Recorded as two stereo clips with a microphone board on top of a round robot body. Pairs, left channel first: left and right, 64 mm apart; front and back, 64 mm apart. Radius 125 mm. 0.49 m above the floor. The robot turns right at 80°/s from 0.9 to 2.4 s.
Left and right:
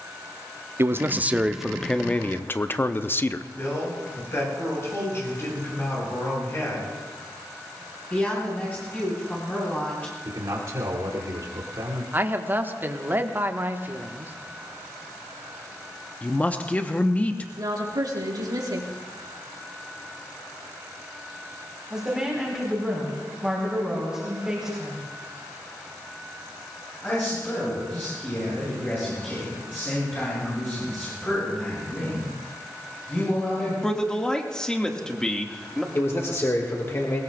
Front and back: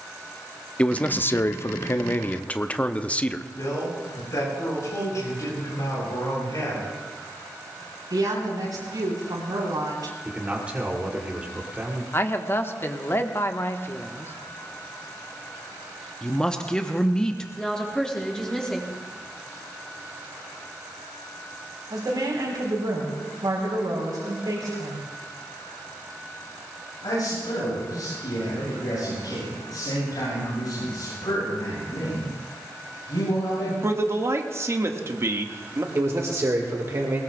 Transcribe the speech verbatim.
It was necessary for the Panamanian to return to the cedar. Bill, if that girl told you it didn't come out of her own head. Beyond the next view from her lodge, he could not tell whether he was book-bound. I have thus been led by my feelings. You must give her meat. Not a personage is missing. As the man entered the room, Margaret arose and faced him. I suppose, he added, addressing Jake, at the same time producing a superb ring. You will not. For the delight seemeth to be. It was necessary for the Panamanian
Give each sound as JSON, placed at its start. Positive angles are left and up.
{"t": 0.8, "sound": "a man speaking", "azimuth_deg": -65, "distance_m": 0.8}
{"t": 3.6, "sound": "a man speaking", "azimuth_deg": 45, "distance_m": 9.0}
{"t": 8.1, "sound": "a woman speaking", "azimuth_deg": 155, "distance_m": 8.0}
{"t": 10.2, "sound": "a man speaking", "azimuth_deg": -110, "distance_m": 2.5}
{"t": 12.1, "sound": "a man speaking", "azimuth_deg": -40, "distance_m": 1.4}
{"t": 16.2, "sound": "a man speaking", "azimuth_deg": 60, "distance_m": 1.0}
{"t": 17.6, "sound": "a woman speaking", "azimuth_deg": -80, "distance_m": 4.5}
{"t": 21.9, "sound": "a woman speaking", "azimuth_deg": -175, "distance_m": 4.5}
{"t": 27.0, "sound": "a man speaking", "azimuth_deg": 30, "distance_m": 10.0}
{"t": 33.8, "sound": "a man speaking", "azimuth_deg": 165, "distance_m": 1.6}
{"t": 36.0, "sound": "a man speaking", "azimuth_deg": 135, "distance_m": 2.0}